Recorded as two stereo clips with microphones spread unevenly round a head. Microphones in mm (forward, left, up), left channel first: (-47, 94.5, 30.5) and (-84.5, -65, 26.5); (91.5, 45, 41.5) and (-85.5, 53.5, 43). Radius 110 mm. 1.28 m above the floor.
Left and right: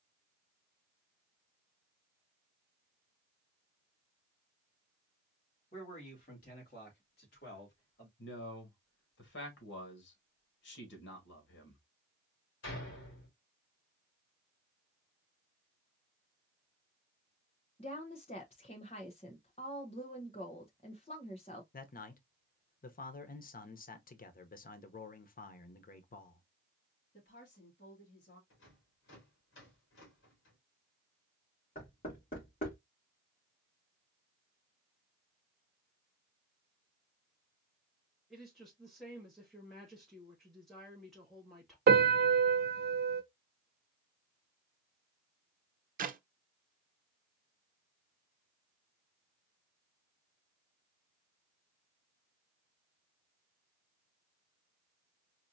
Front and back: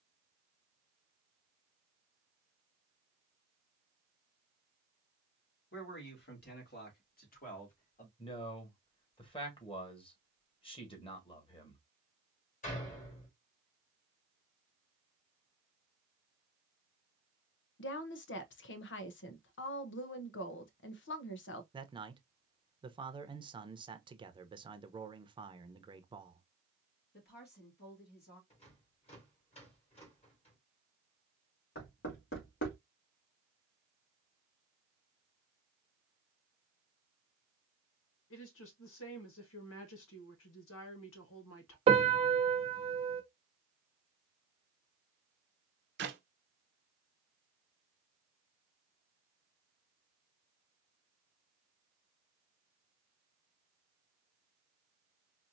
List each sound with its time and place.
5.7 s a man speaking: 15° left, 2 m; by 8.1 s 40° left, 2.5 m
8.2 s a man speaking: 55° left, 1.9 m
12.6 s a door slam: 45° left, 3 m
17.8 s a woman speaking: 10° left, 0.8 m
21.7 s a man speaking: 115° left, 0.9 m
27.1 s a woman speaking: 25° left, 2 m
28.5 s a rattle: 50° left, 2 m
31.8 s knocking: 20° left, 2.5 m
38.3 s a woman speaking: 10° right, 1.4 m
41.9 s a piano: 120° right, 0.7 m
46.0 s a clap: 140° right, 0.6 m